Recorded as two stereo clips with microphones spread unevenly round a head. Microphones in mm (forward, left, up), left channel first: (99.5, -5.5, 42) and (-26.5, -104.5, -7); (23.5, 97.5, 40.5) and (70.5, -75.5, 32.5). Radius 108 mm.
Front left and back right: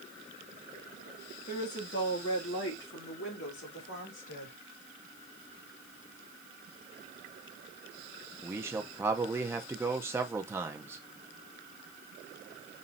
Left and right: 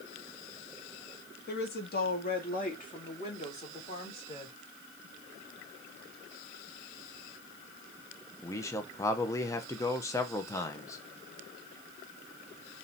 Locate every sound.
1.5 s a woman speaking: 85° left, 1.9 m; by 4.5 s 45° left, 2.5 m
8.4 s a man speaking: 175° left, 0.6 m